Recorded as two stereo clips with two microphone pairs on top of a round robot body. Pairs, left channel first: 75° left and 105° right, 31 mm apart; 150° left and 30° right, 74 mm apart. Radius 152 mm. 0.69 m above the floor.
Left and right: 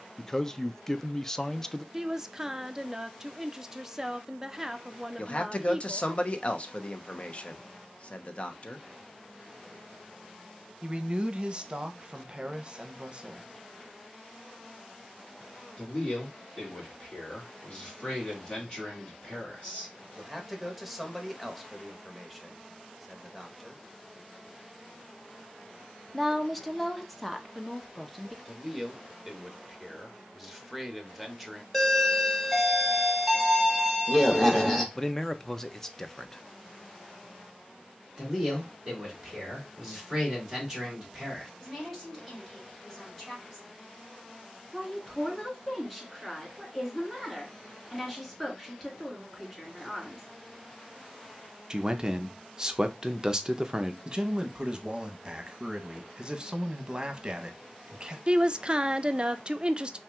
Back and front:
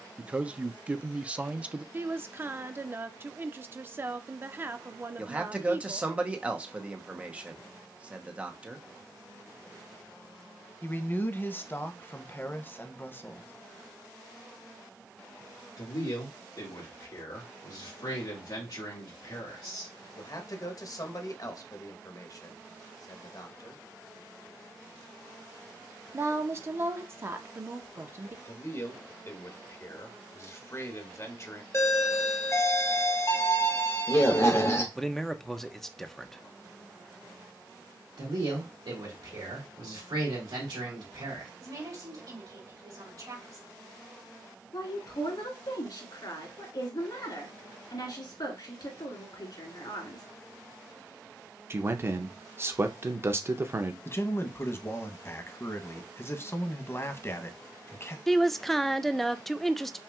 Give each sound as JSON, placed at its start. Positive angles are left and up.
{"t": 0.2, "sound": "a man speaking", "azimuth_deg": 30, "distance_m": 0.6}
{"t": 1.9, "sound": "a woman speaking", "azimuth_deg": -25, "distance_m": 0.6}
{"t": 5.2, "sound": "a man speaking", "azimuth_deg": 40, "distance_m": 0.9}
{"t": 10.8, "sound": "a man speaking", "azimuth_deg": -160, "distance_m": 0.8}
{"t": 15.8, "sound": "a man speaking", "azimuth_deg": 125, "distance_m": 1.8}
{"t": 20.1, "sound": "a man speaking", "azimuth_deg": 160, "distance_m": 1.0}
{"t": 26.1, "sound": "a woman speaking", "azimuth_deg": 0, "distance_m": 0.9}
{"t": 28.4, "sound": "a man speaking", "azimuth_deg": 150, "distance_m": 1.2}
{"t": 31.7, "sound": "a doorbell", "azimuth_deg": 140, "distance_m": 1.1}
{"t": 35.0, "sound": "a man speaking", "azimuth_deg": 75, "distance_m": 0.6}
{"t": 38.2, "sound": "a man speaking", "azimuth_deg": -20, "distance_m": 2.5}
{"t": 41.6, "sound": "a woman speaking", "azimuth_deg": -5, "distance_m": 3.0}
{"t": 44.7, "sound": "a woman speaking", "azimuth_deg": 155, "distance_m": 2.5}
{"t": 51.7, "sound": "a man speaking", "azimuth_deg": -40, "distance_m": 0.7}
{"t": 54.0, "sound": "a man speaking", "azimuth_deg": -170, "distance_m": 0.9}
{"t": 58.3, "sound": "a woman speaking", "azimuth_deg": -135, "distance_m": 0.5}